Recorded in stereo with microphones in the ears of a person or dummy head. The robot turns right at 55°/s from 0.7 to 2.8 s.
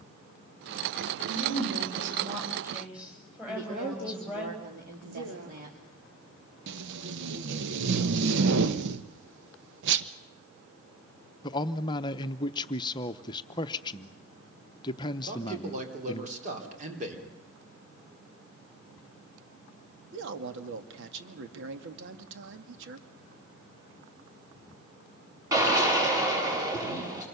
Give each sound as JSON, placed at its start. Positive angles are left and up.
{"t": 1.3, "sound": "a woman speaking", "azimuth_deg": -90, "distance_m": 9.0}
{"t": 3.5, "sound": "a woman speaking", "side_deg": -45, "distance_m": 2.5}
{"t": 5.0, "sound": "a woman speaking", "side_deg": -85, "distance_m": 3.0}
{"t": 6.7, "sound": "tape being pulled", "side_deg": -65, "distance_m": 1.1}
{"t": 11.4, "sound": "a man speaking", "side_deg": 25, "distance_m": 0.8}
{"t": 15.3, "sound": "a man speaking", "side_deg": -40, "distance_m": 4.0}
{"t": 20.1, "sound": "a man speaking", "side_deg": -70, "distance_m": 1.9}
{"t": 25.5, "sound": "a drill", "side_deg": -20, "distance_m": 7.0}